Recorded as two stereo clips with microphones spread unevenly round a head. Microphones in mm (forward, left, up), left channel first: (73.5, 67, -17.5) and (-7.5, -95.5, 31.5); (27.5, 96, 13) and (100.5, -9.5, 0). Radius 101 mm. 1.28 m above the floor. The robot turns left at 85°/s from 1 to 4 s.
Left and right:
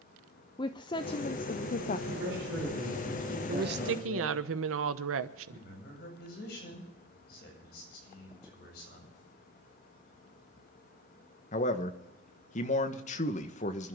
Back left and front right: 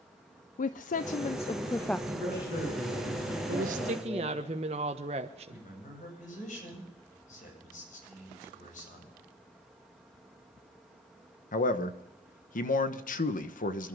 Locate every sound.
0.6 s a woman speaking: 115° left, 0.5 m; by 2.0 s 35° left, 0.5 m
2.1 s a man speaking: 90° right, 8.5 m; by 4.4 s 105° left, 8.5 m
3.5 s a woman speaking: 65° right, 1.1 m; by 5.6 s 105° right, 1.1 m
5.5 s a man speaking: 105° left, 8.5 m
11.5 s a man speaking: 110° left, 1.3 m